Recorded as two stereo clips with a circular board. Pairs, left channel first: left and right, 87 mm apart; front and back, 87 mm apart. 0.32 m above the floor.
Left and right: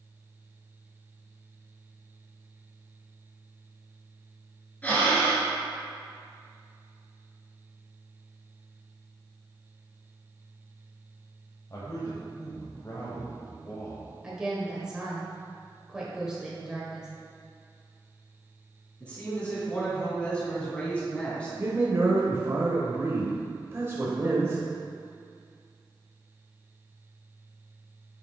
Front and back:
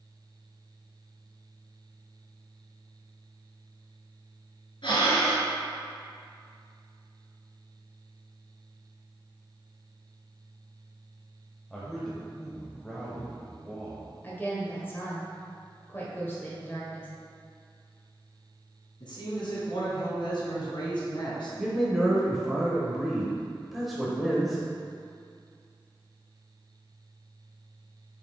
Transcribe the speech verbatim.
I heard the boom of growling from the wall. Again, that sound, quite ghostly in the darkness. It seemed as if one of Helvesnor's raised maps. Give me nerve and fire up greed. That's what wins.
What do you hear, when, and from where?
4.8 s breathing: 20° left, 2 m
11.7 s a man speaking: 85° left, 1.2 m
14.2 s a woman speaking: 20° right, 1.5 m
19.0 s a man speaking: 15° left, 2.5 m
21.6 s a man speaking: 95° right, 1.0 m